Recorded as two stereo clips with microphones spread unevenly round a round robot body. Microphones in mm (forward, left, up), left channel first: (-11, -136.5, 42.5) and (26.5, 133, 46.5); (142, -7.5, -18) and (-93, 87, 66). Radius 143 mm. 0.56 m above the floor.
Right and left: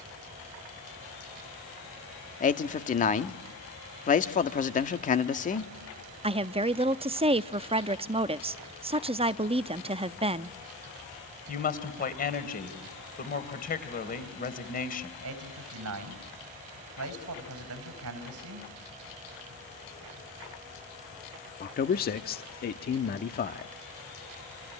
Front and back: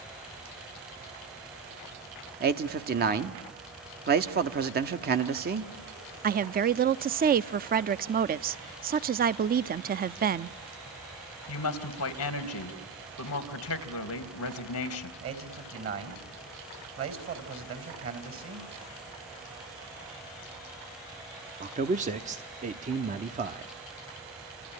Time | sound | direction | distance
2.4 | a man speaking | 140° right | 1.2 m
6.2 | a woman speaking | 110° left | 0.6 m
11.5 | a woman speaking | 40° right | 3 m
15.2 | a man speaking | 115° left | 3.5 m
21.6 | a man speaking | 130° right | 0.9 m